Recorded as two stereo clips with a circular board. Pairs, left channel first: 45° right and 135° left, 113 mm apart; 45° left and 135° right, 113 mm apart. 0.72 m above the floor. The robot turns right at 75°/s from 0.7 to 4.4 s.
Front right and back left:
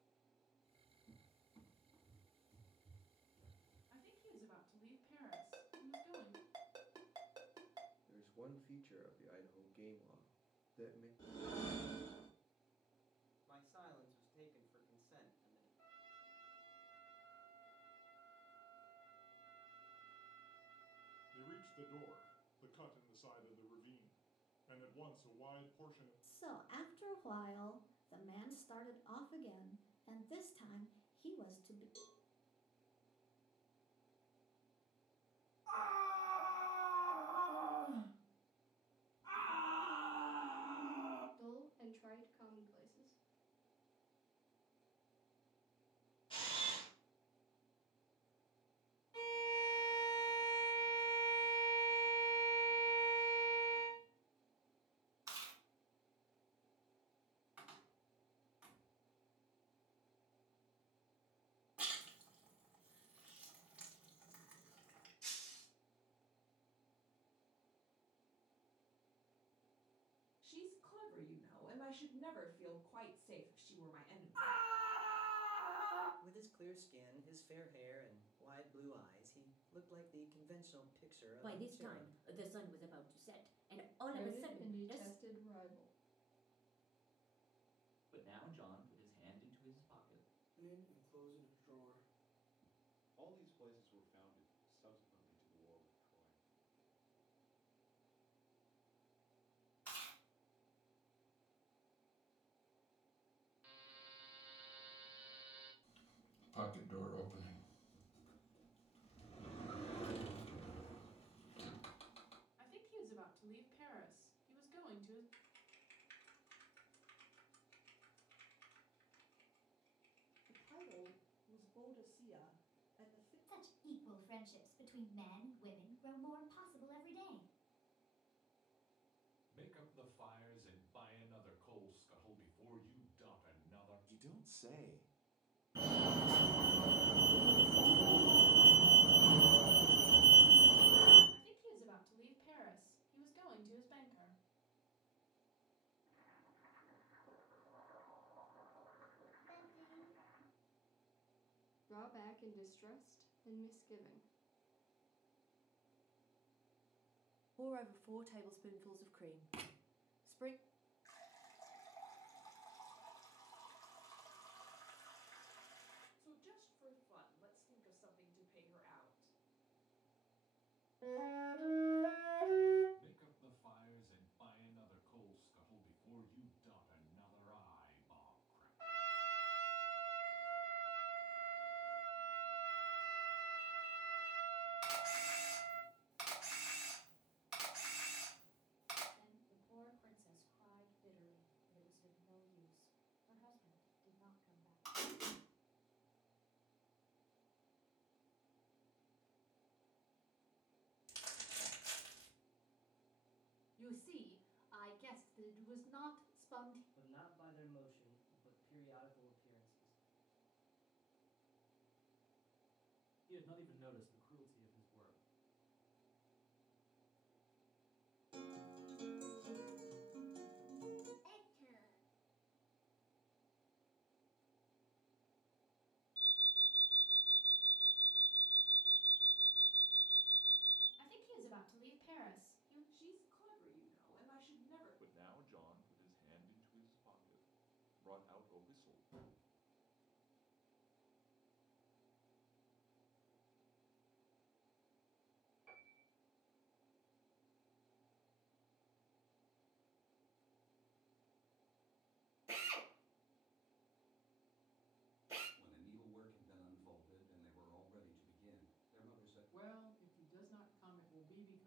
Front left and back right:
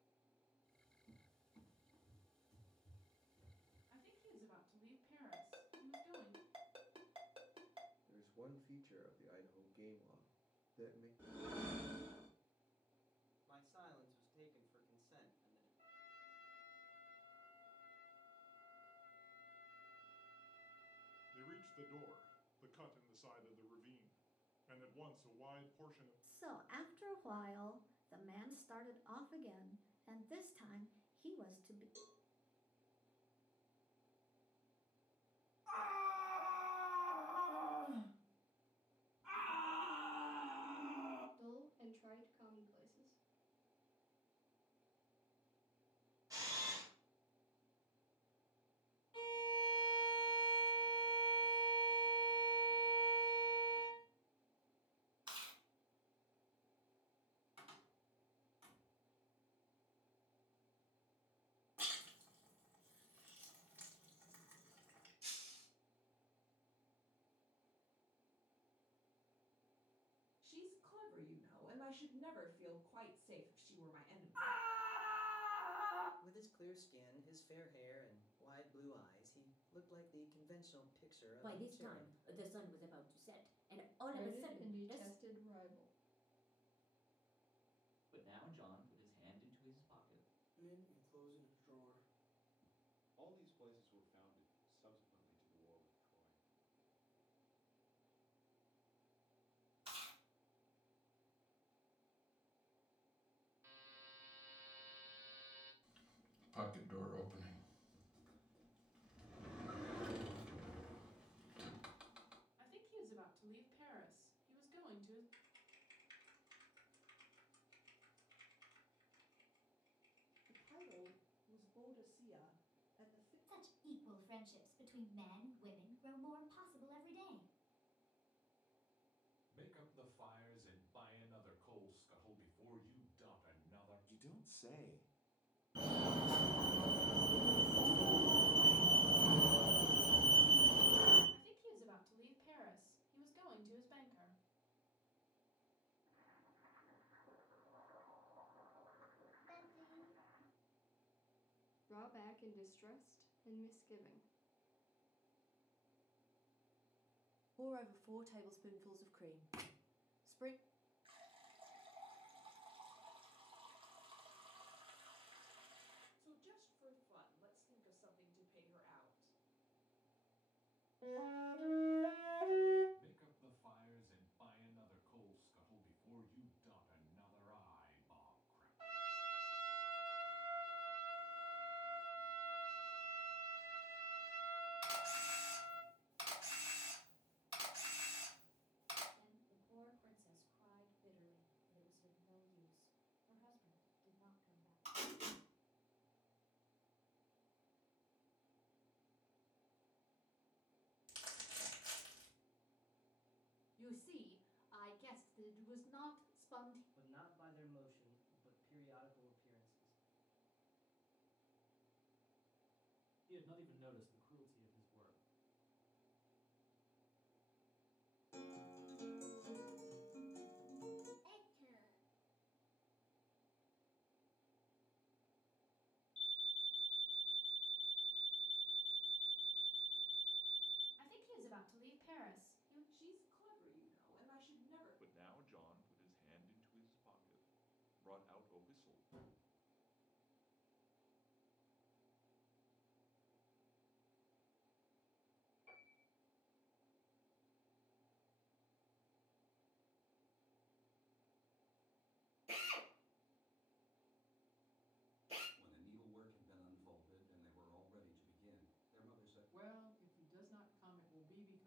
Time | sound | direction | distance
1.1 | a cupboard door | 40° right | 1.8 m
3.9 | a woman speaking | 170° right | 1.3 m
5.3 | a ringtone | 170° right | 0.8 m
8.1 | a man speaking | 115° right | 0.7 m
11.2 | a whoosh | 70° right | 1.3 m
13.5 | a man speaking | 150° right | 1.1 m
15.8 | a trumpet | 125° right | 1.9 m
21.3 | a man speaking | 55° right | 0.6 m
26.2 | a woman speaking | 60° right | 0.7 m
31.9 | a cowbell | 70° right | 0.8 m
35.7 | a scream | 55° right | 1.2 m
41.4 | a woman speaking | 135° right | 2 m
46.3 | a camera shutter | 80° right | 1.4 m
49.1 | a violin | 5° left | 0.6 m
55.3 | chewing | 175° right | 1.0 m
57.6 | a cupboard door | 145° right | 1.1 m
61.8 | a splash | 165° right | 0.9 m
65.2 | breaking glass | 130° right | 1.0 m
70.4 | a woman speaking | 125° right | 1.1 m
74.3 | a scream | 150° left | 0.9 m
76.2 | a man speaking | 80° left | 0.7 m
81.4 | a woman speaking | straight behind | 1.3 m
84.1 | a woman speaking | 110° right | 1.1 m
88.1 | a man speaking | 160° right | 2.5 m
90.6 | a drawer | 160° right | 2.5 m
93.2 | a man speaking | 165° right | 2.5 m
99.8 | chewing | 120° right | 1.8 m
103.6 | a buzzer | 160° right | 0.7 m
105.8 | a sliding door | 55° right | 0.7 m
112.6 | a woman speaking | 160° right | 2 m
115.3 | typing on a keyboard | 105° right | 1.5 m
120.5 | a woman speaking | 165° right | 0.9 m
123.5 | a woman speaking | 95° right | 1.6 m
129.5 | a man speaking | 155° right | 1.5 m
134.1 | a man speaking | 95° left | 0.5 m
135.8 | a fire alarm | 165° right | 2.5 m
141.3 | a woman speaking | 85° right | 1.4 m
146.1 | boiling | 170° right | 1.9 m
149.5 | a child speaking | 40° right | 1.0 m
151.9 | a woman speaking | 5° right | 0.5 m
157.6 | a woman speaking | 170° right | 0.5 m
159.5 | writing | 165° left | 0.5 m
161.1 | a running tap | 100° right | 0.6 m
166.2 | a woman speaking | 150° right | 1.9 m
171.0 | a flute | 175° right | 0.7 m
172.9 | a man speaking | 70° right | 1.6 m
178.8 | a trumpet | 110° right | 1.7 m
184.8 | a camera shutter | 140° right | 1.9 m
189.2 | a woman speaking | 150° right | 2 m
194.8 | tape being pulled | 135° right | 1.6 m
201.1 | crumpling | 100° right | 1.7 m
203.8 | a woman speaking | 20° left | 0.7 m
206.9 | a man speaking | 90° right | 1.1 m
213.3 | a man speaking | 115° right | 2 m
218.3 | a guitar | 105° left | 0.7 m
221.2 | a child speaking | 125° right | 0.8 m
226.2 | an alarm | 15° right | 0.5 m
231.0 | a woman speaking | 75° right | 1.5 m
232.9 | a woman speaking | 115° right | 2 m
235.0 | a man speaking | 145° left | 0.5 m
239.1 | a gunshot | 170° right | 1.9 m
245.7 | a piano | 140° right | 1.5 m
252.5 | a drill | 160° right | 1.6 m
255.6 | a man speaking | 165° right | 1.8 m
259.5 | a woman speaking | 90° right | 1.3 m